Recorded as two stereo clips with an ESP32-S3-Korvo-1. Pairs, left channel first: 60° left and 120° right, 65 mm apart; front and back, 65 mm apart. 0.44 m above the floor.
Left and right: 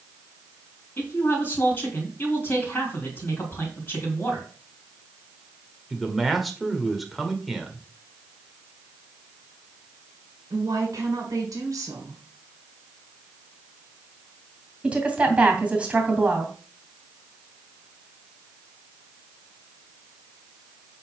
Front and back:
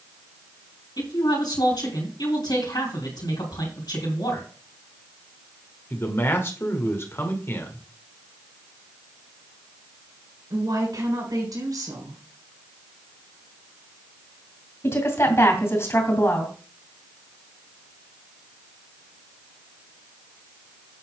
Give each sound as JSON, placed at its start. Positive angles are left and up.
{"t": 1.0, "sound": "a man speaking", "azimuth_deg": 0, "distance_m": 3.0}
{"t": 5.9, "sound": "a man speaking", "azimuth_deg": -30, "distance_m": 1.4}
{"t": 10.5, "sound": "a woman speaking", "azimuth_deg": -160, "distance_m": 4.0}
{"t": 14.8, "sound": "a woman speaking", "azimuth_deg": -50, "distance_m": 2.5}